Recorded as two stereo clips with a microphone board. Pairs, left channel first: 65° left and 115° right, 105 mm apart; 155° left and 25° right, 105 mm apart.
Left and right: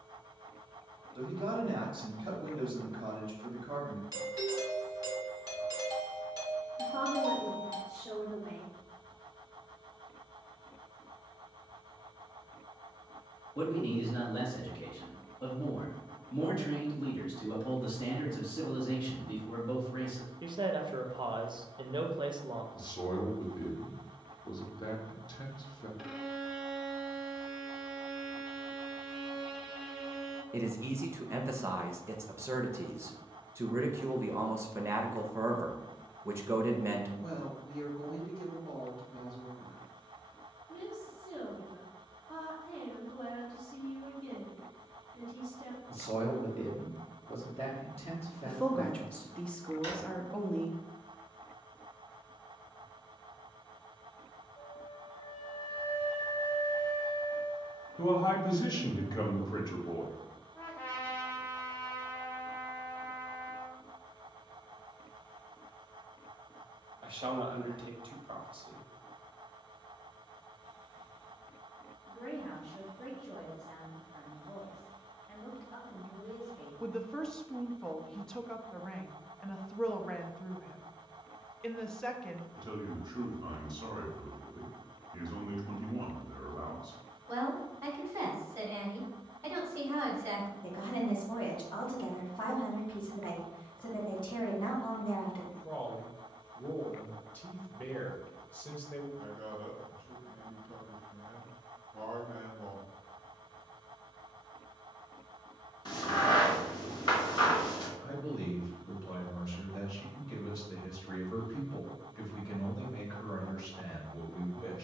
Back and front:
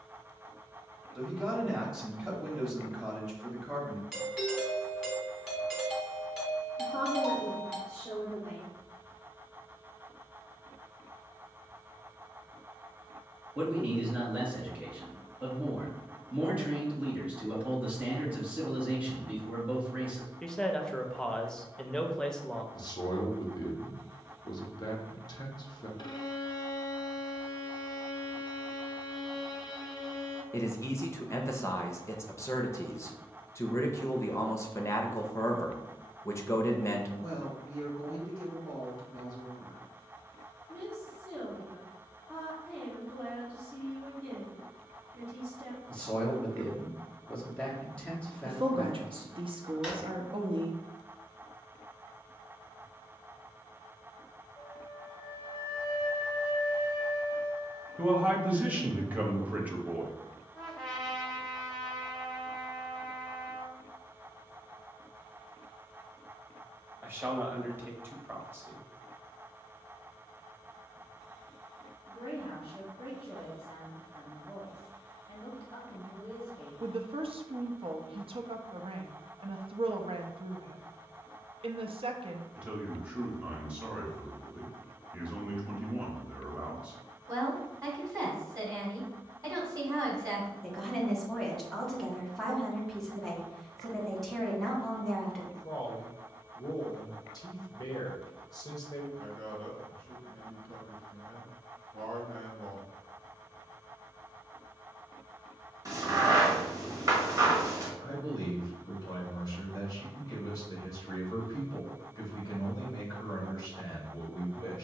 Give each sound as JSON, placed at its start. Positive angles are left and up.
{"t": 1.1, "sound": "a man speaking", "azimuth_deg": -105, "distance_m": 0.8}
{"t": 4.1, "sound": "a doorbell", "azimuth_deg": -105, "distance_m": 1.2}
{"t": 6.8, "sound": "a woman speaking", "azimuth_deg": 110, "distance_m": 1.9}
{"t": 13.6, "sound": "a man speaking", "azimuth_deg": 50, "distance_m": 1.6}
{"t": 20.4, "sound": "a man speaking", "azimuth_deg": -120, "distance_m": 0.5}
{"t": 22.7, "sound": "a man speaking", "azimuth_deg": 110, "distance_m": 0.9}
{"t": 26.0, "sound": "a violin", "azimuth_deg": 165, "distance_m": 0.5}
{"t": 30.5, "sound": "a man speaking", "azimuth_deg": -160, "distance_m": 0.6}
{"t": 37.2, "sound": "a woman speaking", "azimuth_deg": 105, "distance_m": 2.0}
{"t": 40.7, "sound": "a woman speaking", "azimuth_deg": 60, "distance_m": 1.8}
{"t": 45.9, "sound": "a man speaking", "azimuth_deg": 80, "distance_m": 1.5}
{"t": 48.5, "sound": "a woman speaking", "azimuth_deg": -10, "distance_m": 0.8}
{"t": 49.8, "sound": "a drawer", "azimuth_deg": 60, "distance_m": 1.8}
{"t": 54.6, "sound": "a flute", "azimuth_deg": 100, "distance_m": 1.5}
{"t": 58.0, "sound": "a man speaking", "azimuth_deg": 45, "distance_m": 0.8}
{"t": 60.5, "sound": "a trumpet", "azimuth_deg": 80, "distance_m": 1.0}
{"t": 67.0, "sound": "a man speaking", "azimuth_deg": -85, "distance_m": 1.0}
{"t": 72.1, "sound": "a woman speaking", "azimuth_deg": 125, "distance_m": 1.5}
{"t": 76.8, "sound": "a woman speaking", "azimuth_deg": -15, "distance_m": 0.5}
{"t": 82.5, "sound": "a man speaking", "azimuth_deg": -95, "distance_m": 0.9}
{"t": 87.3, "sound": "a woman speaking", "azimuth_deg": -60, "distance_m": 1.1}
{"t": 90.6, "sound": "a woman speaking", "azimuth_deg": 70, "distance_m": 1.3}
{"t": 95.5, "sound": "a man speaking", "azimuth_deg": 135, "distance_m": 1.0}
{"t": 99.2, "sound": "a man speaking", "azimuth_deg": -50, "distance_m": 1.0}
{"t": 105.8, "sound": "a crack", "azimuth_deg": 30, "distance_m": 1.1}
{"t": 108.0, "sound": "a man speaking", "azimuth_deg": 110, "distance_m": 1.7}